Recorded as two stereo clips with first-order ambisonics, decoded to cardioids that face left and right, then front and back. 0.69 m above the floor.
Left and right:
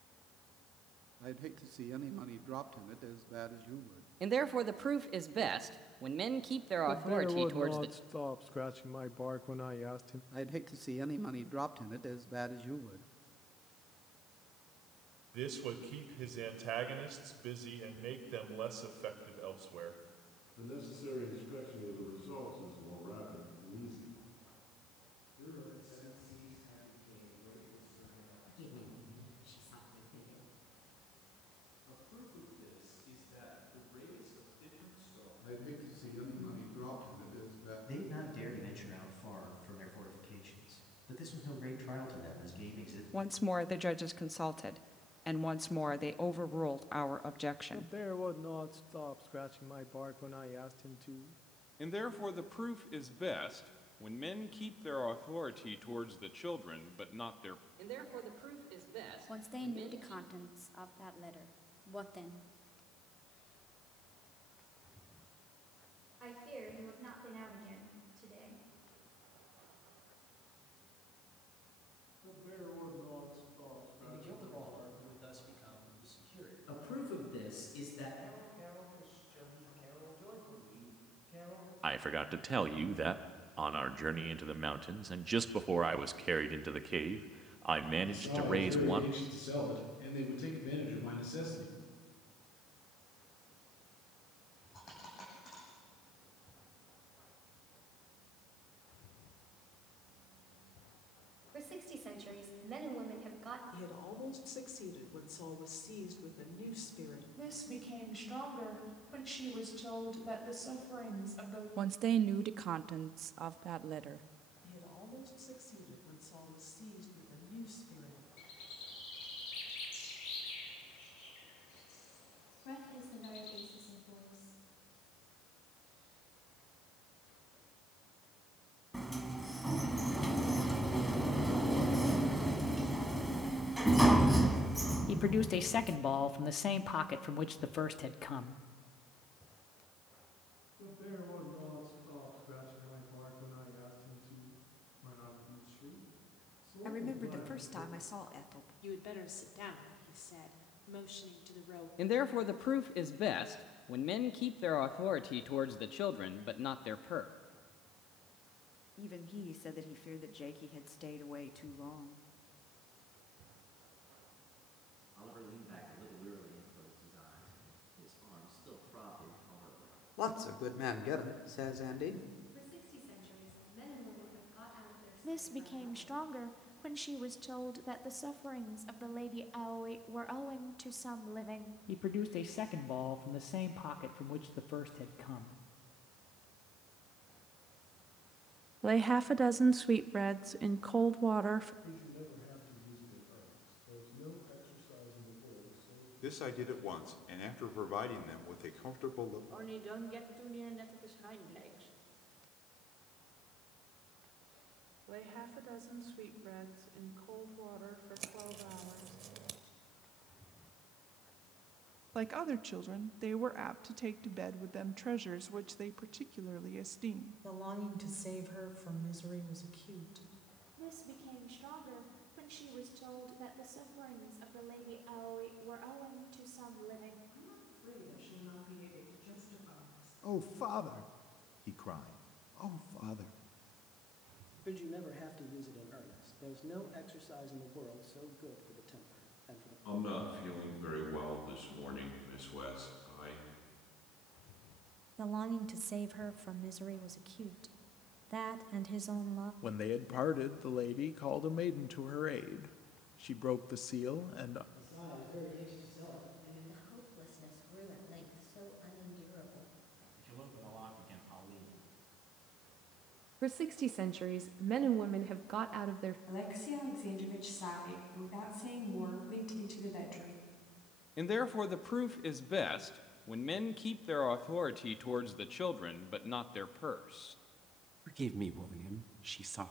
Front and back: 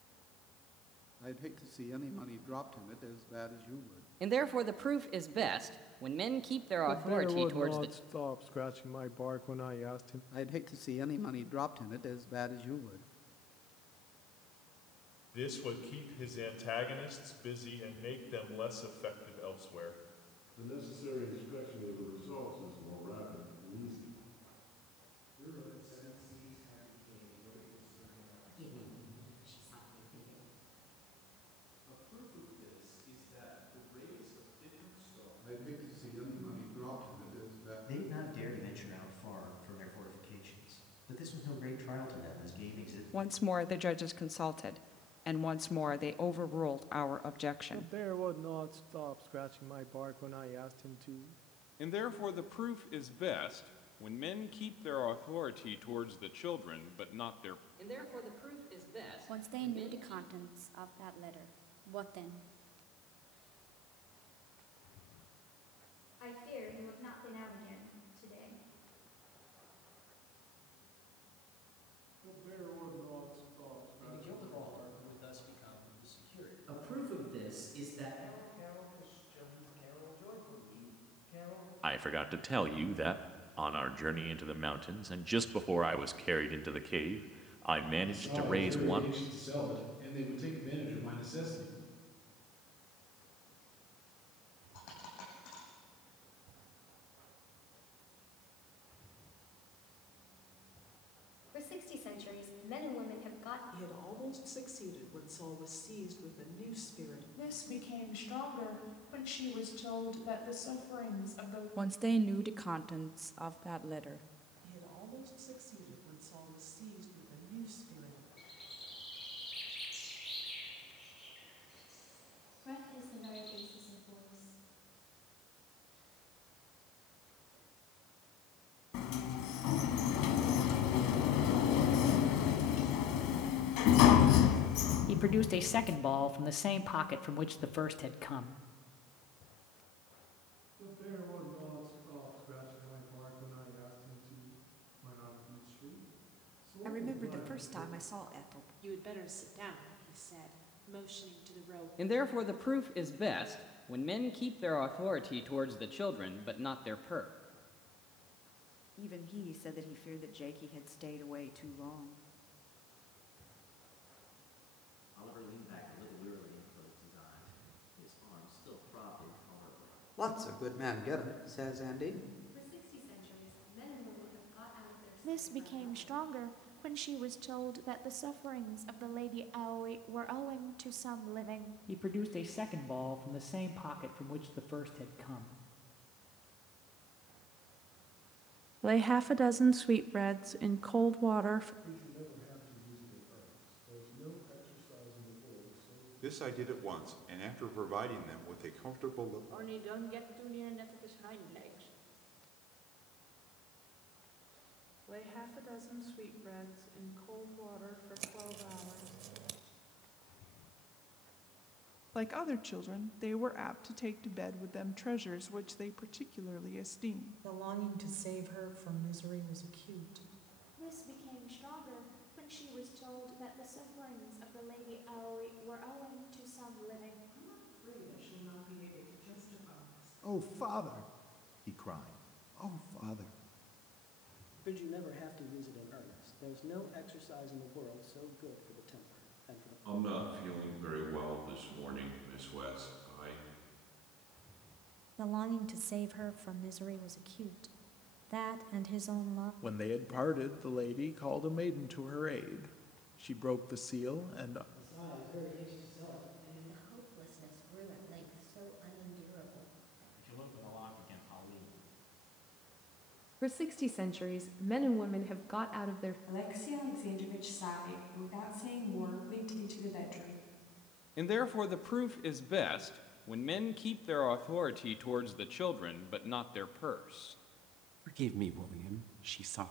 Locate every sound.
1.2 s a man speaking: 90° right, 0.8 m
4.2 s a man speaking: 135° right, 0.7 m
6.9 s a man speaking: 20° left, 0.5 m
10.3 s a man speaking: 5° right, 0.5 m
15.3 s a man speaking: 45° right, 2.5 m
20.6 s a man speaking: 55° left, 7 m
25.4 s a man speaking: 80° left, 9.5 m
28.5 s a woman speaking: 75° left, 7.5 m
31.9 s a man speaking: 70° left, 6.5 m
35.4 s a man speaking: 90° left, 9 m
37.9 s a man speaking: 30° left, 5 m
43.1 s a woman speaking: 15° left, 0.5 m
47.7 s a man speaking: 165° left, 0.6 m
51.8 s a man speaking: 10° left, 0.8 m
57.8 s a man speaking: 100° right, 3 m
59.3 s a woman speaking: 175° left, 1.1 m
66.2 s a woman speaking: 10° right, 3.5 m
72.2 s a man speaking: 145° left, 6 m
74.0 s a man speaking: 5° left, 4.5 m
76.7 s a man speaking: 120° left, 7 m
78.2 s a man speaking: 10° left, 4 m
81.8 s a man speaking: 120° right, 0.8 m
88.0 s a man speaking: 80° left, 8 m
94.7 s a dropped coin: 25° left, 10 m
101.5 s a woman speaking: 20° right, 3.5 m
103.7 s a woman speaking: 65° left, 2.5 m
107.4 s a woman speaking: 5° left, 4 m
111.8 s a woman speaking: 100° right, 0.6 m
114.6 s a woman speaking: 150° left, 3.5 m
118.4 s a bird: 80° left, 6.5 m
122.7 s a woman speaking: 70° left, 4.5 m
128.9 s a sliding door: straight ahead, 1.1 m
135.1 s a man speaking: 40° left, 1.0 m
140.8 s a man speaking: 120° left, 7 m
146.8 s a woman speaking: 120° left, 1.2 m
148.8 s a woman speaking: 115° left, 1.7 m
152.0 s a man speaking: 70° left, 0.6 m
159.0 s a woman speaking: 45° left, 1.1 m
165.2 s a man speaking: 5° right, 8 m
170.2 s a man speaking: 70° left, 1.8 m
172.5 s a woman speaking: 35° left, 7 m
175.2 s a woman speaking: straight behind, 1.0 m
181.9 s a man speaking: 70° left, 0.9 m
188.8 s a woman speaking: 140° right, 0.5 m
191.8 s a man speaking: 90° left, 3 m
196.2 s a man speaking: 125° left, 1.6 m
199.5 s a woman speaking: 165° right, 2.5 m
205.1 s a woman speaking: 95° right, 2.5 m
208.2 s a bird: 140° right, 0.7 m
212.2 s a woman speaking: 65° right, 0.6 m
217.4 s a woman speaking: straight behind, 2.5 m
220.8 s a woman speaking: 85° right, 2 m
227.3 s a woman speaking: 75° left, 8 m
230.2 s a man speaking: 70° left, 0.7 m
234.7 s a man speaking: 10° left, 1.8 m
239.8 s a man speaking: 135° left, 6.5 m
245.2 s a woman speaking: 145° right, 0.9 m
249.6 s a man speaking: 65° left, 0.6 m
254.7 s a man speaking: 60° left, 8 m
256.7 s a woman speaking: 140° left, 4 m
260.2 s a man speaking: 25° right, 4 m
263.4 s a woman speaking: 90° right, 0.6 m
266.3 s a woman speaking: 35° left, 5 m
271.2 s a man speaking: 30° left, 0.7 m
278.1 s a woman speaking: 160° right, 0.7 m